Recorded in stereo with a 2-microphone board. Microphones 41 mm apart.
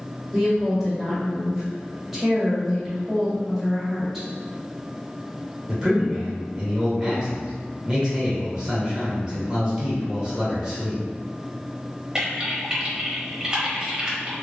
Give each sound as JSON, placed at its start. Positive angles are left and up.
{"t": 0.3, "sound": "a woman speaking", "side_deg": 0, "distance_m": 1.3}
{"t": 5.7, "sound": "a man speaking", "side_deg": -20, "distance_m": 1.0}
{"t": 12.2, "sound": "typing on a keyboard", "side_deg": -20, "distance_m": 0.6}